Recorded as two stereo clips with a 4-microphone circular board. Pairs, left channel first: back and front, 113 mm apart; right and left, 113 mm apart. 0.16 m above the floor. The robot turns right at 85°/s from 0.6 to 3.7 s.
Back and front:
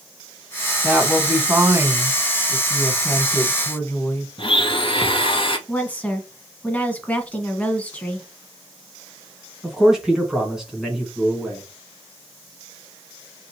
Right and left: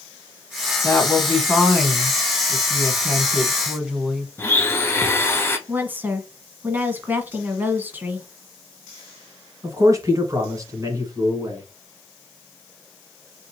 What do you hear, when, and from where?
0.8 s a woman speaking: 80° right, 1.0 m; by 4.3 s 165° left, 1.0 m
4.4 s a blender: 155° right, 0.9 m
5.7 s a woman speaking: 130° left, 1.2 m
9.6 s a man speaking: 80° left, 1.7 m